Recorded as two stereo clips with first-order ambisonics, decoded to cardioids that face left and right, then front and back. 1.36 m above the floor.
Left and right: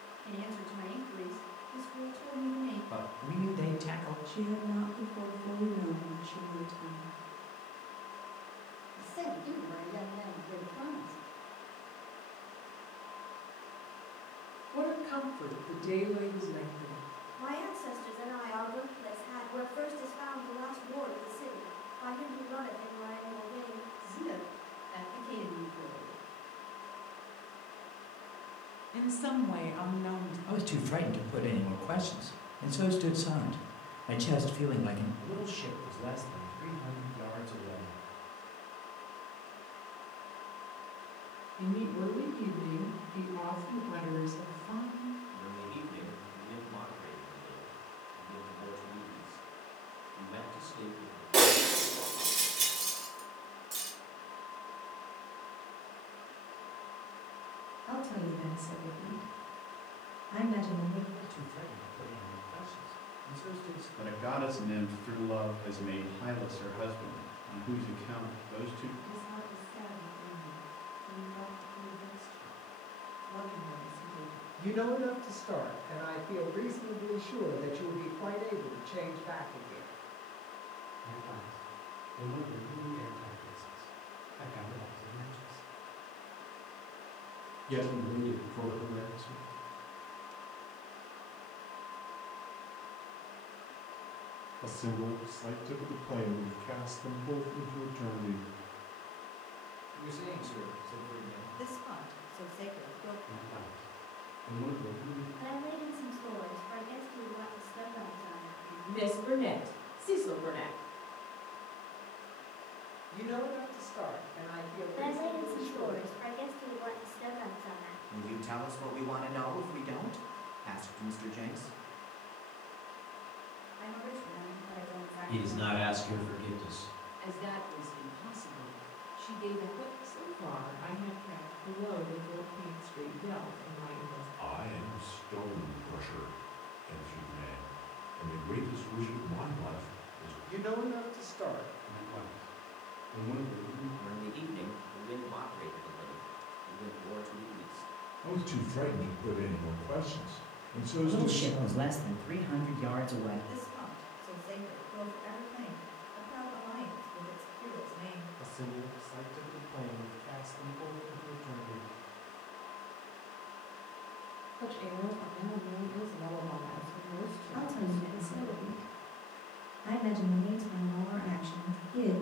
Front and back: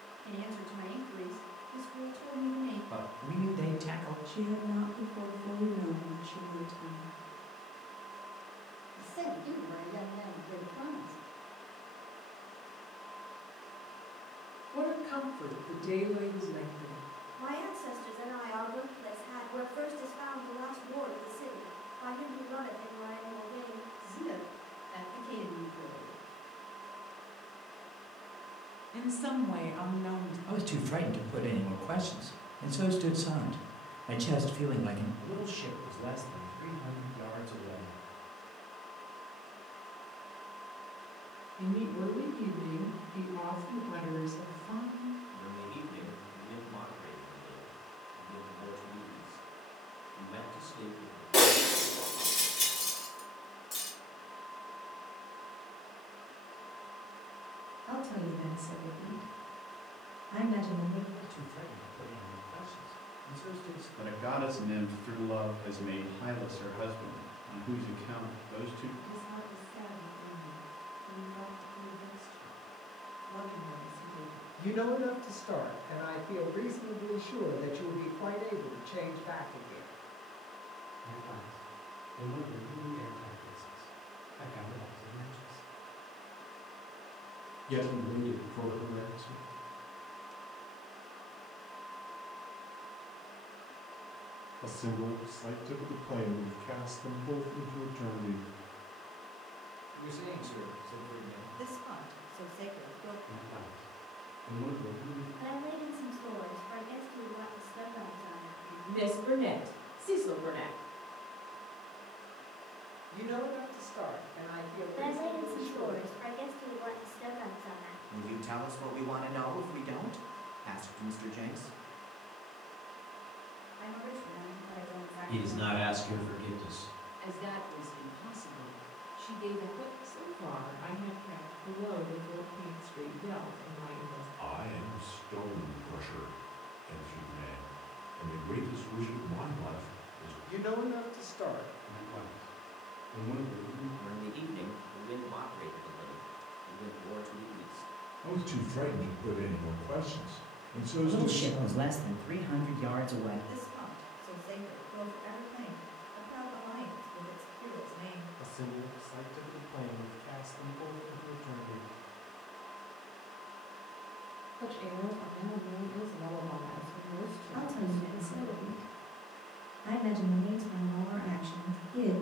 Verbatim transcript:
In answer to my inquiries, the school told me the name. But we knew they'd tackle. She had not before fully known when she would return. I said you were a young man of great promise. What a comfort the daylight is lengthening. My ancestors and I, our birthplace, had where first is found the last ward of the city. By him who runneth in our annual game. Zip, advocated you for it. In some way unknown. I was too frightened to put any more questions, and so stood silent, my chest feeling like an little ship was less than three hundred yards away. In the early evening, the awful letters of fun. Early evening, we didn't moderate a little. We did the Portuguese. We went to sleep with the I'll tell you then, said Whitney. I imagine a little bit too frightened to put in any questions. And so stood. But a goddess nymph through love has made Hylas her husband, on whose account those two. His heart was sad within him, and he thought to be against her, loving her as he did. You know enough to start, and I feel reasonably sure that you will be quite able to change back again. At last, they went to the new aircraft business. I got it off the mattress. Yet we waited for her answer. A single slight tip of the plane would have cast them both into eternity. You were saying, sir, said Ferdinand. This spot, so sacred, built in the house. And one of them. I laid in some stores, for I guessed you would want to spend on time. Miss Burnett, Cecil Burnett. You know enough to start, and I feel I laid in some stores, for I guessed you would want to step on that. Will you tell us what we want to know if we don't? asked Mister Jenks. I'm a rich man, but I don't exactly. He does not ask your forgiveness. As that was impossible, she gave a what so far I had kept below the fourteenth Street belt in my English. I am a stone crusher, answered the man, and the greatest wish of my life is. You know enough to start. And what? And one of the in the evening, the wind moderated a little. The wind bore to the east. I was too frightened to put any more questions. And so the little ship was less than three hundred yards away. This spot, so sacred, will forever claim a proud alliance with its hero's name. A single scientific plane would cast them both into eternity. Such errors are now known as lullabies for most. I'll tell you, instead of it, I imagine the meantime all our actions hid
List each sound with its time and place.
0.2 s a woman speaking: 175° right, 0.8 m
2.9 s a man speaking: 110° left, 0.5 m
4.2 s a woman speaking: 125° right, 0.8 m
9.0 s a woman speaking: 140° left, 1.2 m
14.7 s a woman speaking: 85° left, 1.0 m
17.4 s a woman speaking: 140° left, 1.1 m
24.0 s a woman speaking: 105° left, 1.8 m
28.9 s a woman speaking: 100° left, 0.6 m
30.5 s a man speaking: 115° left, 0.5 m
35.2 s a man speaking: 160° left, 1.2 m
41.6 s a woman speaking: 90° left, 1.0 m
45.3 s a man speaking: 75° left, 1.3 m
51.3 s breaking glass: 75° right, 1.2 m
57.9 s a woman speaking: 115° left, 1.6 m
61.1 s a man speaking: 110° left, 1.8 m
64.0 s a man speaking: 165° left, 1.3 m
69.0 s a woman speaking: 135° left, 1.8 m
74.6 s a woman speaking: 20° right, 0.9 m
81.0 s a man speaking: 105° left, 1.2 m
87.7 s a man speaking: 50° left, 1.0 m
94.6 s a man speaking: 80° left, 1.5 m
100.0 s a man speaking: 175° left, 1.0 m
101.6 s a woman speaking: 135° left, 0.5 m
103.3 s a man speaking: 120° left, 1.6 m
105.4 s a woman speaking: 125° right, 0.7 m
108.9 s a woman speaking: 135° left, 1.5 m
113.1 s a woman speaking: 155° left, 0.9 m
115.0 s a woman speaking: 100° left, 1.0 m
118.1 s a man speaking: 145° right, 0.7 m
123.8 s a woman speaking: 110° left, 1.6 m
125.3 s a man speaking: 120° left, 1.6 m
127.2 s a woman speaking: 125° left, 1.7 m
129.8 s a woman speaking: 85° left, 1.5 m
134.4 s a man speaking: 110° left, 1.5 m
140.5 s a woman speaking: 30° right, 0.6 m
141.9 s a man speaking: 125° left, 1.2 m
144.0 s a man speaking: 145° right, 0.5 m
148.2 s a man speaking: 95° left, 1.6 m
151.0 s a man speaking: 145° right, 0.7 m
153.5 s a woman speaking: 165° left, 0.9 m
158.4 s a man speaking: 5° right, 0.6 m
164.6 s a woman speaking: 90° left, 1.6 m
167.5 s a woman speaking: 130° left, 1.3 m